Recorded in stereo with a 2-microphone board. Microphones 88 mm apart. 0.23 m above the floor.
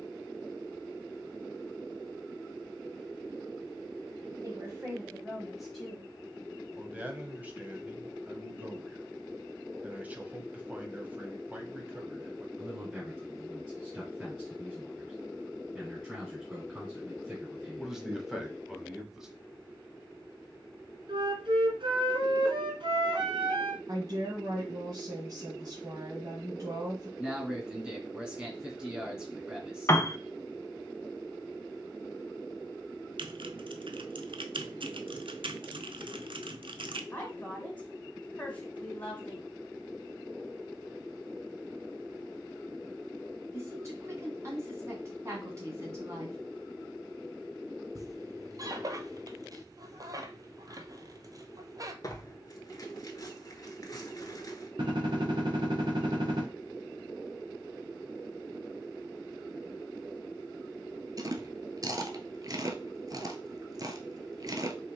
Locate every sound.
4.4 s a woman speaking: 40° right (ahead or behind), 1.4 m; by 6.1 s 15° left (ahead or behind), 1.2 m
6.8 s a man speaking: 20° right (ahead or behind), 1.0 m
12.6 s a man speaking: 15° right (ahead or behind), 2.5 m
17.8 s a man speaking: 5° right (ahead or behind), 1.1 m
21.1 s a flute: 70° right (ahead or behind), 0.9 m
23.9 s a woman speaking: 45° right (ahead or behind), 1.7 m
27.2 s a man speaking: 15° right (ahead or behind), 3 m
29.9 s a piano: 35° left (ahead or behind), 0.5 m
33.2 s typing on a keyboard: 80° right, 0.5 m
37.1 s a woman speaking: 15° left (ahead or behind), 1.6 m
43.5 s a woman speaking: 35° right (ahead or behind), 2.5 m
48.0 s a squeak: 45° right (ahead or behind), 0.6 m
52.0 s tearing paper: 45° left (ahead or behind), 1.0 m
54.8 s a gunshot: 65° right (ahead or behind), 2.5 m
61.2 s chewing: 45° right (ahead or behind), 0.6 m